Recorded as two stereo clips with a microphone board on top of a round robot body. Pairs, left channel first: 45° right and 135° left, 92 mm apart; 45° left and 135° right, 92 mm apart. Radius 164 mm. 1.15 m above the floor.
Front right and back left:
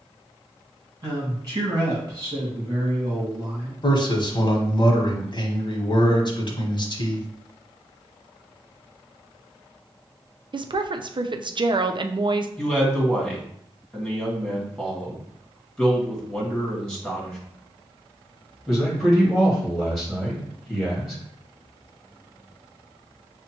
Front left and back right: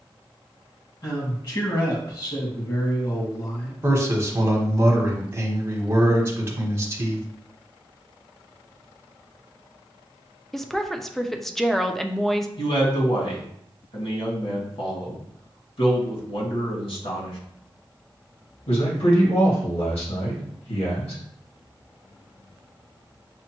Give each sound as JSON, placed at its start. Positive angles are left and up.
{"t": 1.0, "sound": "a man speaking", "azimuth_deg": 85, "distance_m": 2.0}
{"t": 3.8, "sound": "a man speaking", "azimuth_deg": -75, "distance_m": 1.1}
{"t": 10.5, "sound": "a woman speaking", "azimuth_deg": 130, "distance_m": 0.6}
{"t": 12.6, "sound": "a man speaking", "azimuth_deg": 35, "distance_m": 1.8}
{"t": 18.7, "sound": "a man speaking", "azimuth_deg": 45, "distance_m": 2.0}